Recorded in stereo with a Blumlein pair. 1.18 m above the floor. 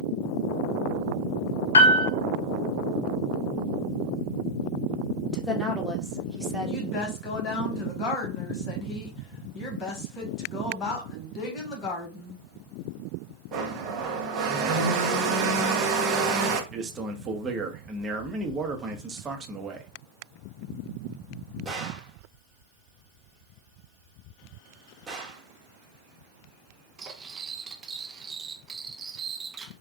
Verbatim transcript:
To the Nautilus, he said, "You'd best go down to the gardener," said he. "You're best fit to go about and dig in the garden." It is still in full vigor, and there are many water plants and stalks in the way.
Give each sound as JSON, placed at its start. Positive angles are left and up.
{"t": 1.7, "sound": "a piano", "azimuth_deg": 65, "distance_m": 0.7}
{"t": 5.3, "sound": "a woman speaking", "azimuth_deg": 0, "distance_m": 1.0}
{"t": 6.7, "sound": "a woman speaking", "azimuth_deg": 30, "distance_m": 1.2}
{"t": 13.5, "sound": "a blender", "azimuth_deg": -35, "distance_m": 0.7}
{"t": 16.7, "sound": "a man speaking", "azimuth_deg": -20, "distance_m": 0.9}
{"t": 21.6, "sound": "a gunshot", "azimuth_deg": -20, "distance_m": 1.3}
{"t": 27.0, "sound": "cutlery clinking", "azimuth_deg": -20, "distance_m": 0.6}